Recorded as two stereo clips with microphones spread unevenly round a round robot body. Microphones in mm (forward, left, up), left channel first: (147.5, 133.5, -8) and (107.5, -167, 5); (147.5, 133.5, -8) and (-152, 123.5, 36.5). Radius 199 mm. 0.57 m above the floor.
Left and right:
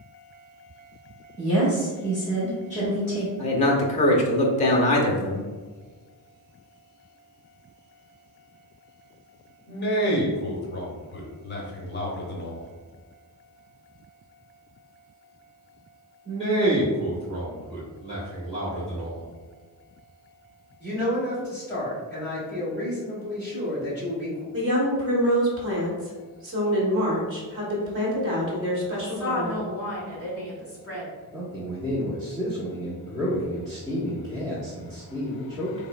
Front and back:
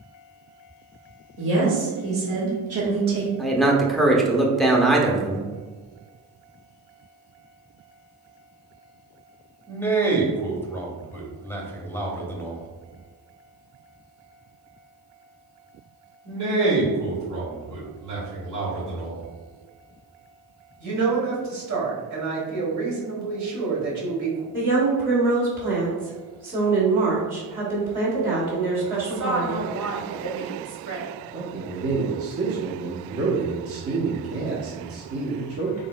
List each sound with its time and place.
1.4 s a woman speaking: 175° left, 1.6 m; by 3.3 s straight behind, 0.7 m
3.4 s a man speaking: 70° left, 0.6 m
9.7 s a man speaking: 65° left, 0.8 m
16.2 s a man speaking: 175° right, 1.7 m
20.8 s a woman speaking: 175° left, 1.6 m
24.5 s a woman speaking: 115° right, 1.2 m
28.9 s a woman speaking: 170° left, 1.6 m
31.3 s a man speaking: 170° right, 0.7 m